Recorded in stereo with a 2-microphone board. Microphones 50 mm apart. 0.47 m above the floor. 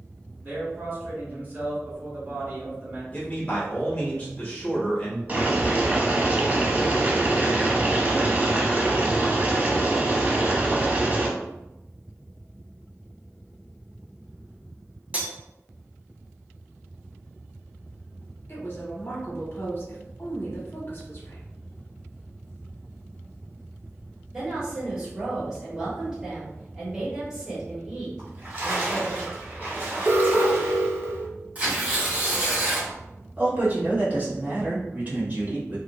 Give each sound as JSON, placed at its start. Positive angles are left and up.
{"t": 0.4, "sound": "a man speaking", "side_deg": -35, "distance_m": 1.4}
{"t": 3.1, "sound": "a man speaking", "side_deg": 30, "distance_m": 1.2}
{"t": 5.3, "sound": "boiling", "side_deg": -30, "distance_m": 0.8}
{"t": 15.1, "sound": "cutlery clinking", "side_deg": -25, "distance_m": 0.5}
{"t": 18.5, "sound": "a woman speaking", "side_deg": 45, "distance_m": 1.1}
{"t": 24.3, "sound": "a woman speaking", "side_deg": -15, "distance_m": 1.6}
{"t": 28.2, "sound": "a splash", "side_deg": -35, "distance_m": 1.2}
{"t": 30.1, "sound": "an alarm", "side_deg": -45, "distance_m": 0.5}
{"t": 31.6, "sound": "tearing paper", "side_deg": -30, "distance_m": 1.8}
{"t": 33.4, "sound": "a man speaking", "side_deg": -30, "distance_m": 1.3}